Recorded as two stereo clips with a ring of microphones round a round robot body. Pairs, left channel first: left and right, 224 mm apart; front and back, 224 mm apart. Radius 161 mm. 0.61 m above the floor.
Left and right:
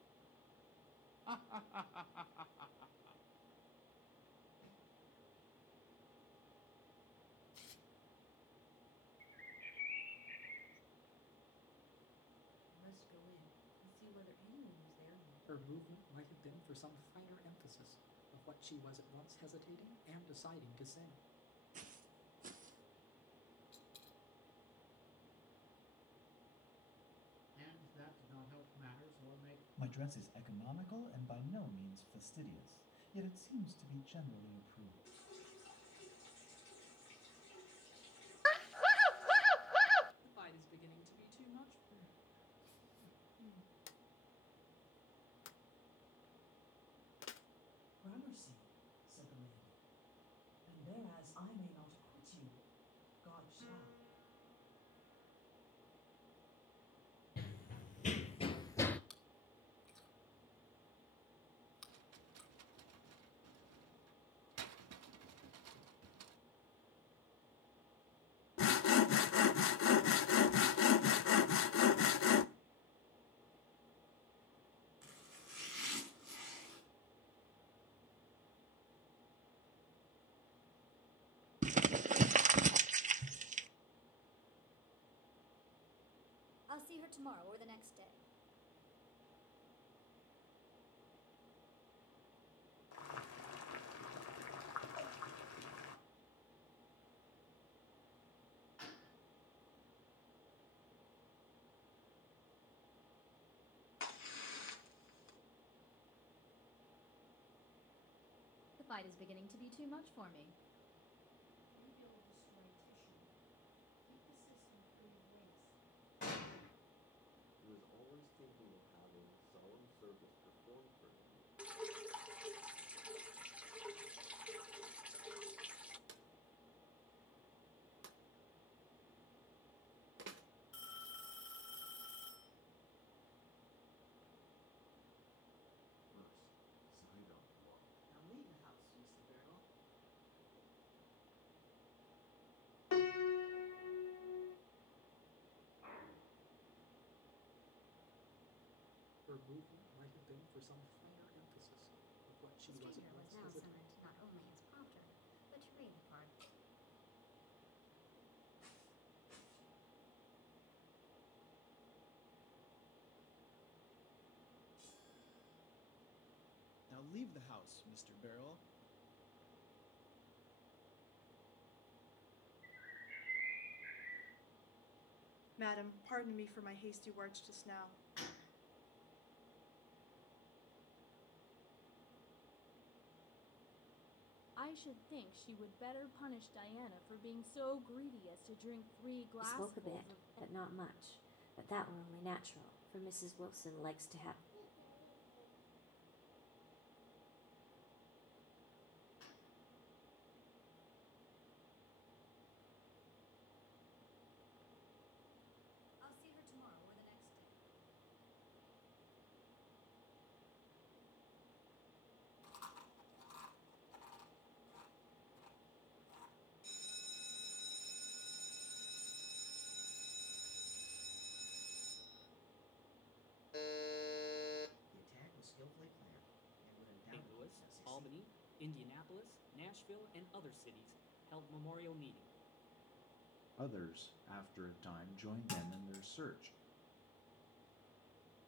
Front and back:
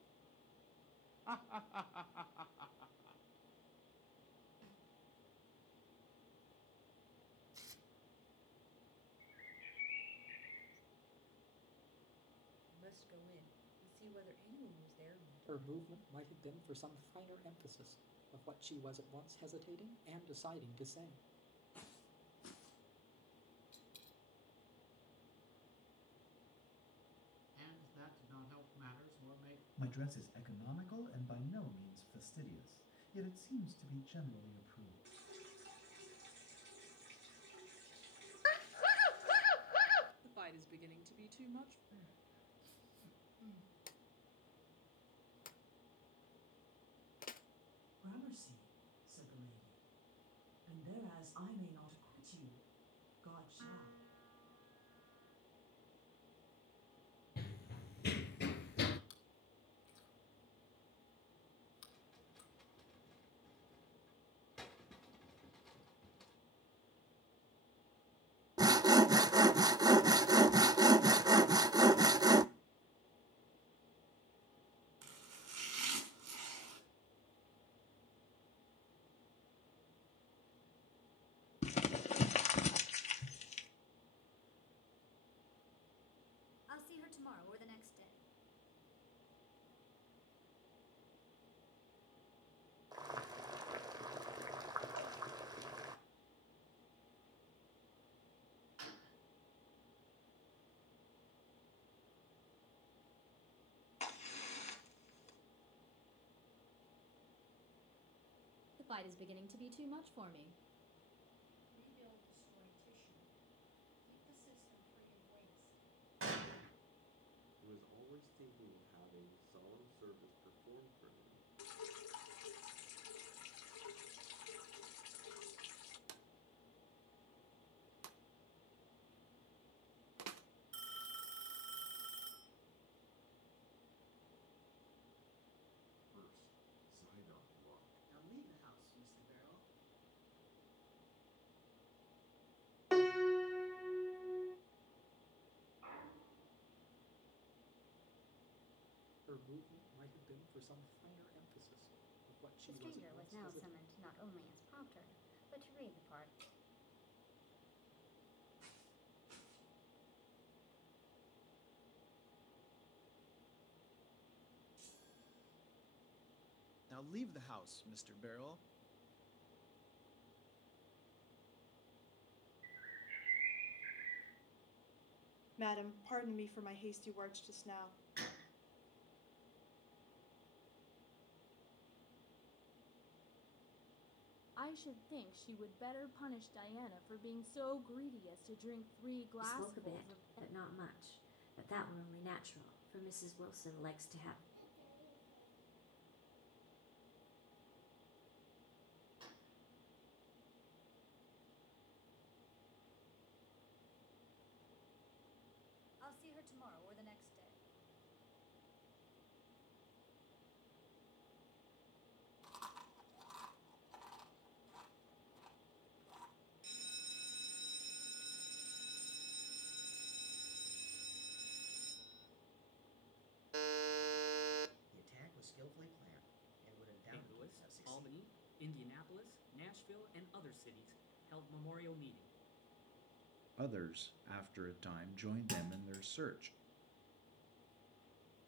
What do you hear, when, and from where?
1.3 s laughter: 120° right, 1.1 m; by 3.2 s 50° left, 1.3 m
4.6 s a snare drum: 175° left, 5 m
7.5 s tearing paper: 105° left, 1.7 m
9.2 s a bird: 10° left, 2.5 m
12.7 s a woman speaking: 140° left, 2.5 m
15.5 s a man speaking: 120° left, 1.9 m
21.7 s footsteps: 85° right, 0.6 m; by 22.8 s 35° right, 1.4 m
23.7 s a dropped coin: 55° left, 3.5 m
27.6 s a man speaking: 175° right, 7 m
29.8 s a man speaking: 30° left, 3 m
35.0 s dripping: 145° left, 6 m
38.5 s a scream: straight ahead, 0.8 m
40.2 s a woman speaking: 135° left, 1.4 m
41.9 s crying: 150° left, 5.5 m
43.9 s a drawer: 55° left, 0.9 m
48.0 s a woman speaking: 170° left, 3.5 m
53.6 s a piano: 170° right, 7.5 m
57.4 s running footsteps: 45° left, 1.4 m; by 59.0 s 5° left, 0.7 m
59.1 s chewing: straight ahead, 2 m
61.9 s a rattle: 90° right, 0.6 m
68.6 s sawing: 105° left, 0.6 m
75.0 s chopping: straight behind, 5 m
81.6 s crumpling: 50° right, 0.5 m
86.7 s a woman speaking: 20° right, 2 m
92.9 s boiling: 105° left, 1.8 m
95.0 s a cowbell: 175° right, 3 m
98.8 s a gunshot: 175° left, 5 m
104.0 s a crack: 60° left, 3.5 m
108.8 s a woman speaking: 165° left, 1.2 m
111.7 s a woman speaking: 125° left, 4 m
116.2 s a gunshot: 155° left, 4.5 m
117.6 s a man speaking: 170° left, 1.7 m
121.6 s dripping: 5° right, 0.7 m
126.1 s a drawer: 145° right, 0.6 m
130.7 s a phone ringing: 145° left, 6.5 m
136.1 s a man speaking: 165° left, 5.5 m
138.1 s a man speaking: 175° right, 2.5 m
142.9 s a piano: 90° left, 1.9 m
145.8 s a clunk: 175° right, 6 m
149.3 s a man speaking: 140° right, 1.2 m
152.7 s a woman speaking: 85° left, 2.5 m
156.4 s dripping: 140° left, 5.5 m
158.6 s footsteps: straight behind, 6.5 m
164.8 s a chime: straight behind, 8 m
166.9 s a man speaking: 90° left, 0.6 m
172.6 s a bird: straight behind, 5 m
175.6 s a woman speaking: 55° left, 1.7 m
178.2 s a gunshot: 135° left, 6 m
184.6 s a woman speaking: 50° left, 0.8 m
189.4 s a woman speaking: 20° left, 1.5 m
194.5 s a child speaking: 170° left, 8.5 m
199.2 s a gunshot: 115° left, 3.5 m
206.0 s a woman speaking: 85° left, 4 m
212.4 s chewing: 90° left, 3.5 m
216.6 s a bell: 150° left, 7 m
223.5 s a buzzer: 155° left, 0.9 m
224.9 s a man speaking: 145° left, 3 m
227.1 s a man speaking: 30° left, 2.0 m
233.6 s a man speaking: 160° left, 0.8 m
235.5 s a thud: 125° left, 3.5 m